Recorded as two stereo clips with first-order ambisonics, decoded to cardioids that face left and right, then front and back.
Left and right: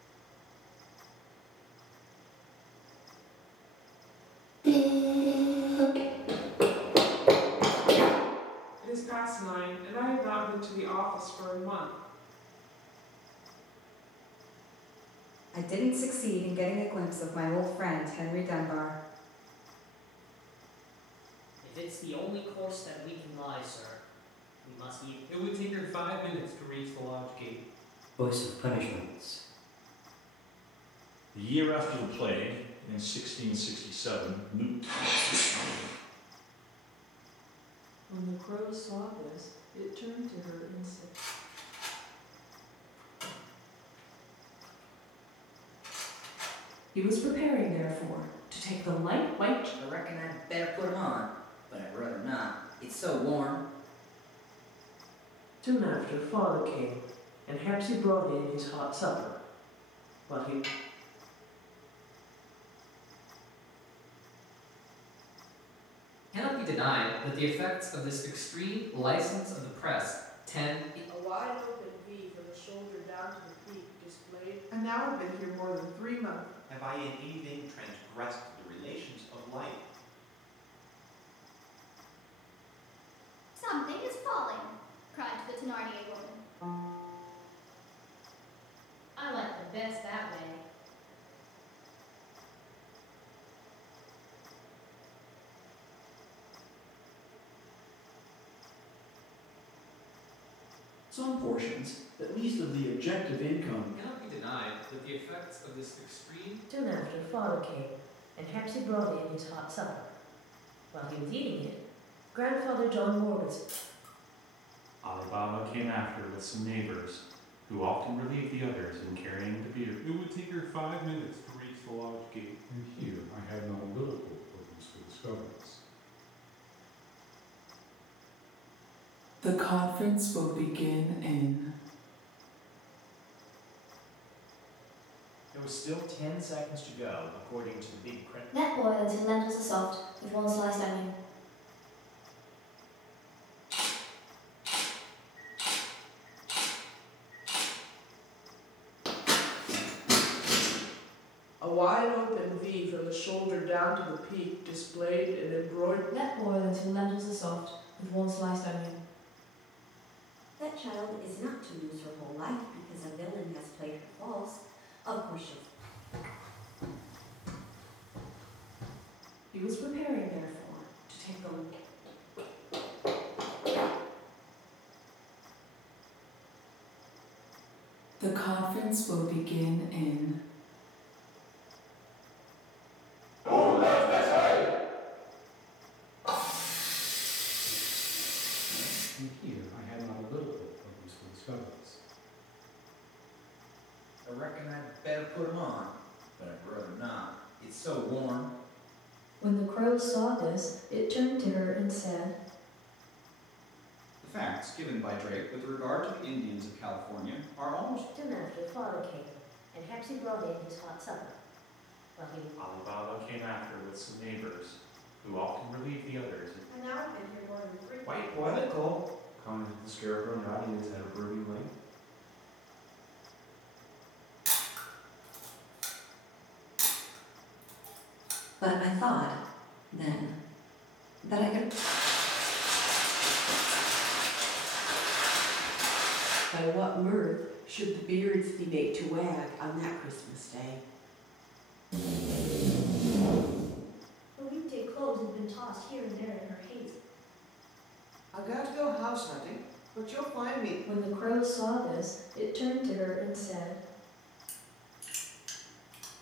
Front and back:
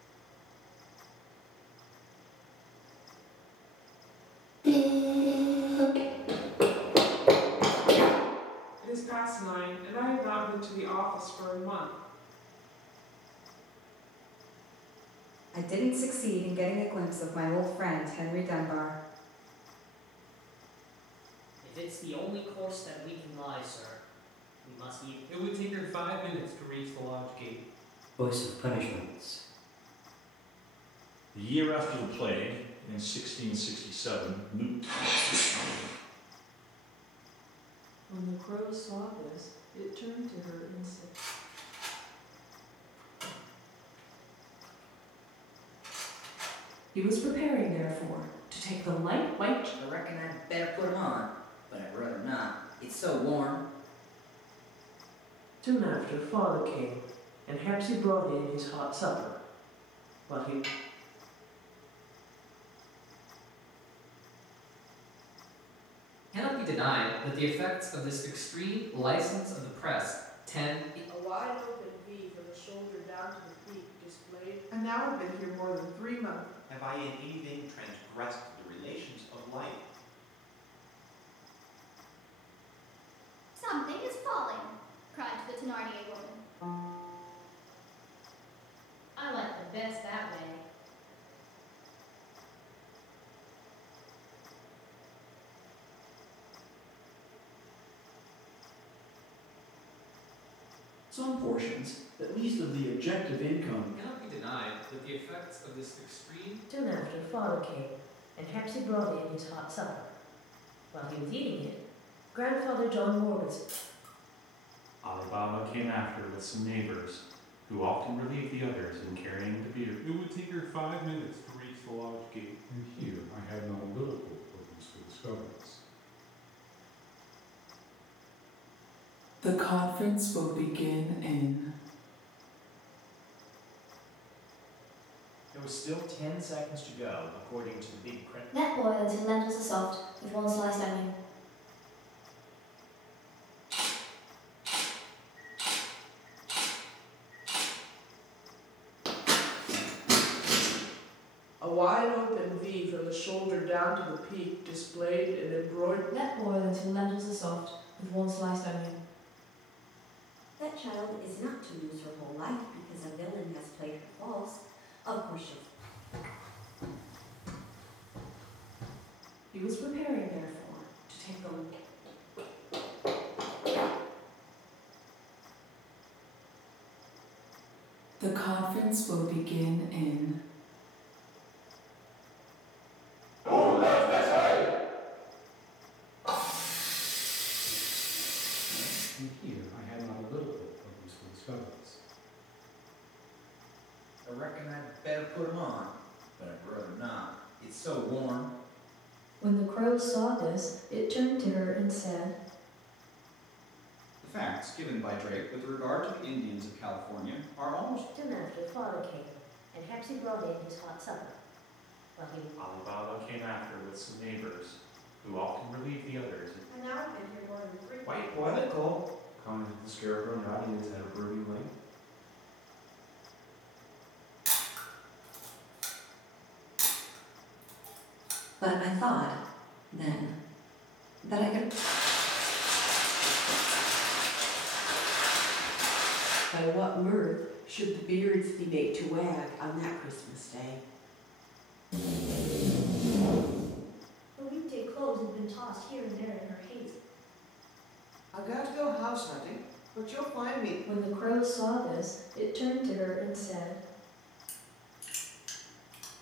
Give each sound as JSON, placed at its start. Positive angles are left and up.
{"t": 4.6, "sound": "singing", "azimuth_deg": 65, "distance_m": 1.8}
{"t": 6.0, "sound": "running footsteps", "azimuth_deg": 65, "distance_m": 1.3}
{"t": 8.8, "sound": "a woman speaking", "azimuth_deg": 0, "distance_m": 1.0}
{"t": 15.5, "sound": "a woman speaking", "azimuth_deg": 90, "distance_m": 1.2}
{"t": 21.6, "sound": "a man speaking", "azimuth_deg": 85, "distance_m": 0.5}
{"t": 25.3, "sound": "a man speaking", "azimuth_deg": 140, "distance_m": 0.8}
{"t": 28.2, "sound": "a man speaking", "azimuth_deg": 55, "distance_m": 0.9}
{"t": 31.3, "sound": "a man speaking", "azimuth_deg": 55, "distance_m": 1.4}
{"t": 34.8, "sound": "a sneeze", "azimuth_deg": 65, "distance_m": 1.5}
{"t": 38.1, "sound": "a woman speaking", "azimuth_deg": 140, "distance_m": 1.0}
{"t": 41.1, "sound": "a rattle", "azimuth_deg": 105, "distance_m": 1.2}
{"t": 47.0, "sound": "a woman speaking", "azimuth_deg": 140, "distance_m": 1.0}
{"t": 49.8, "sound": "a man speaking", "azimuth_deg": 15, "distance_m": 0.9}
{"t": 55.6, "sound": "a woman speaking", "azimuth_deg": 145, "distance_m": 0.9}
{"t": 60.6, "sound": "a snare drum", "azimuth_deg": 100, "distance_m": 1.1}
{"t": 66.3, "sound": "a man speaking", "azimuth_deg": 105, "distance_m": 1.5}
{"t": 71.1, "sound": "a woman speaking", "azimuth_deg": -115, "distance_m": 0.5}
{"t": 74.7, "sound": "a woman speaking", "azimuth_deg": 50, "distance_m": 0.6}
{"t": 76.7, "sound": "a man speaking", "azimuth_deg": -5, "distance_m": 0.9}
{"t": 83.6, "sound": "a woman speaking", "azimuth_deg": 120, "distance_m": 0.5}
{"t": 86.6, "sound": "a piano", "azimuth_deg": -15, "distance_m": 1.1}
{"t": 89.2, "sound": "a woman speaking", "azimuth_deg": -5, "distance_m": 1.1}
{"t": 101.1, "sound": "a man speaking", "azimuth_deg": 90, "distance_m": 1.2}
{"t": 104.0, "sound": "a man speaking", "azimuth_deg": 110, "distance_m": 1.2}
{"t": 106.7, "sound": "a woman speaking", "azimuth_deg": -50, "distance_m": 0.5}
{"t": 113.7, "sound": "a camera shutter", "azimuth_deg": 60, "distance_m": 0.7}
{"t": 115.0, "sound": "a man speaking", "azimuth_deg": -50, "distance_m": 0.7}
{"t": 120.0, "sound": "a man speaking", "azimuth_deg": -125, "distance_m": 0.9}
{"t": 122.7, "sound": "a man speaking", "azimuth_deg": 80, "distance_m": 1.4}
{"t": 129.4, "sound": "a woman speaking", "azimuth_deg": -20, "distance_m": 0.8}
{"t": 135.5, "sound": "a man speaking", "azimuth_deg": 80, "distance_m": 1.1}
{"t": 138.5, "sound": "a woman speaking", "azimuth_deg": 85, "distance_m": 1.3}
{"t": 143.7, "sound": "a camera shutter", "azimuth_deg": 105, "distance_m": 0.8}
{"t": 149.1, "sound": "scissors", "azimuth_deg": 155, "distance_m": 0.9}
{"t": 151.6, "sound": "a woman speaking", "azimuth_deg": 95, "distance_m": 0.7}
{"t": 156.1, "sound": "a woman speaking", "azimuth_deg": 125, "distance_m": 1.5}
{"t": 160.6, "sound": "a woman speaking", "azimuth_deg": 15, "distance_m": 1.1}
{"t": 165.8, "sound": "footsteps", "azimuth_deg": -15, "distance_m": 1.2}
{"t": 169.5, "sound": "a woman speaking", "azimuth_deg": 55, "distance_m": 1.3}
{"t": 171.7, "sound": "running footsteps", "azimuth_deg": 140, "distance_m": 1.5}
{"t": 178.2, "sound": "a woman speaking", "azimuth_deg": 130, "distance_m": 1.2}
{"t": 183.4, "sound": "a shout", "azimuth_deg": 75, "distance_m": 1.7}
{"t": 186.2, "sound": "a running tap", "azimuth_deg": 85, "distance_m": 1.0}
{"t": 189.2, "sound": "a man speaking", "azimuth_deg": 60, "distance_m": 1.3}
{"t": 194.2, "sound": "a man speaking", "azimuth_deg": 90, "distance_m": 1.4}
{"t": 199.4, "sound": "a woman speaking", "azimuth_deg": 90, "distance_m": 1.5}
{"t": 204.2, "sound": "a man speaking", "azimuth_deg": 30, "distance_m": 0.6}
{"t": 208.2, "sound": "a woman speaking", "azimuth_deg": 170, "distance_m": 0.7}
{"t": 212.6, "sound": "a man speaking", "azimuth_deg": 110, "distance_m": 1.4}
{"t": 216.7, "sound": "a woman speaking", "azimuth_deg": 75, "distance_m": 1.6}
{"t": 218.1, "sound": "a man speaking", "azimuth_deg": -35, "distance_m": 0.6}
{"t": 224.4, "sound": "a camera shutter", "azimuth_deg": -135, "distance_m": 0.8}
{"t": 228.6, "sound": "a woman speaking", "azimuth_deg": 115, "distance_m": 0.8}
{"t": 231.7, "sound": "crumpling", "azimuth_deg": -10, "distance_m": 1.1}
{"t": 236.5, "sound": "a woman speaking", "azimuth_deg": -55, "distance_m": 0.6}
{"t": 241.9, "sound": "tape being pulled", "azimuth_deg": -30, "distance_m": 0.7}
{"t": 244.4, "sound": "a woman speaking", "azimuth_deg": 100, "distance_m": 1.4}
{"t": 248.3, "sound": "a man speaking", "azimuth_deg": -5, "distance_m": 0.6}
{"t": 250.9, "sound": "a woman speaking", "azimuth_deg": 70, "distance_m": 1.3}
{"t": 254.5, "sound": "crushing", "azimuth_deg": 5, "distance_m": 0.6}